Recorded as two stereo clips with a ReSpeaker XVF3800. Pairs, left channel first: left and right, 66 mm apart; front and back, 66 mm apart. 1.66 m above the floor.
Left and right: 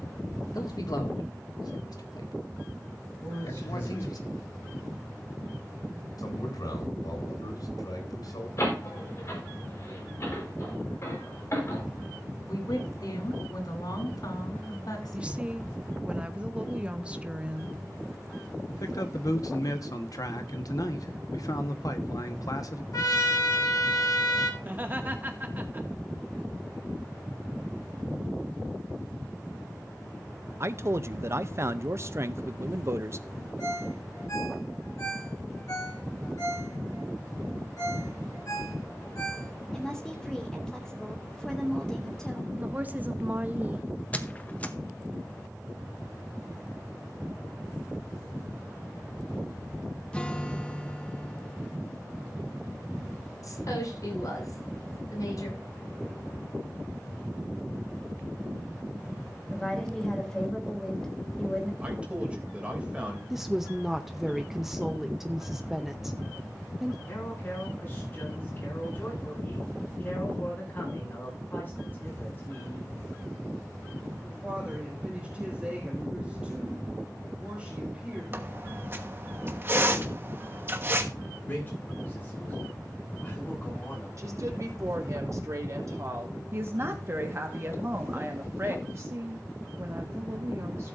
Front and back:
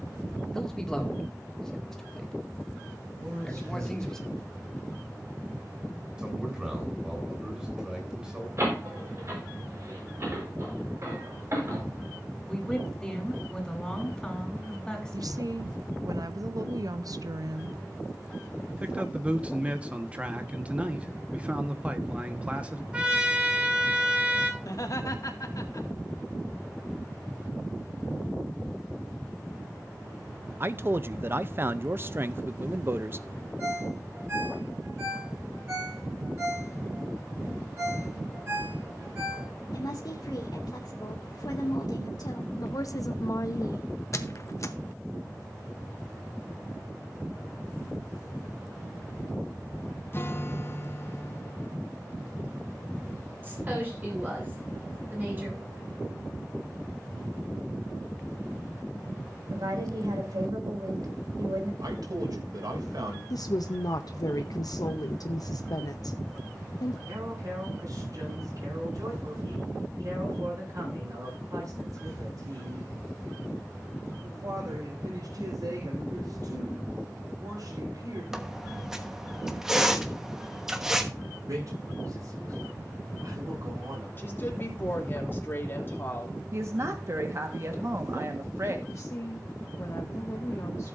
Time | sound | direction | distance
0.5 | a man speaking | 80° left | 2 m
3.2 | a man speaking | 140° left | 10 m
6.2 | a man speaking | 105° left | 7.5 m
8.6 | a door slam | 135° left | 4.5 m
12.4 | a woman speaking | 80° left | 4 m
15.1 | a woman speaking | 160° right | 0.8 m
18.7 | a man speaking | 110° left | 1.3 m
22.9 | a trumpet | 110° left | 2 m
24.6 | laughter | 30° right | 2 m
30.6 | a man speaking | 130° right | 0.6 m
33.6 | a ringtone | 125° left | 9.5 m
39.7 | a woman speaking | 10° left | 2.5 m
42.6 | a woman speaking | 25° right | 1.0 m
44.1 | a squeak | 25° left | 0.9 m
50.1 | a guitar | 25° left | 0.5 m
53.4 | a woman speaking | 120° left | 6.5 m
59.5 | a woman speaking | 170° left | 3 m
61.8 | a man speaking | 160° right | 3 m
63.3 | a woman speaking | 5° right | 0.6 m
67.1 | a man speaking | 145° left | 8.5 m
72.0 | a thud | 140° left | 6 m
74.2 | a woman speaking | 165° right | 4.5 m
78.3 | a squeak | 100° right | 1.1 m
81.4 | a man speaking | 150° left | 7.5 m
84.2 | a woman speaking | 55° right | 3 m
86.5 | a woman speaking | 140° right | 1.5 m
88.9 | a woman speaking | 40° right | 1.0 m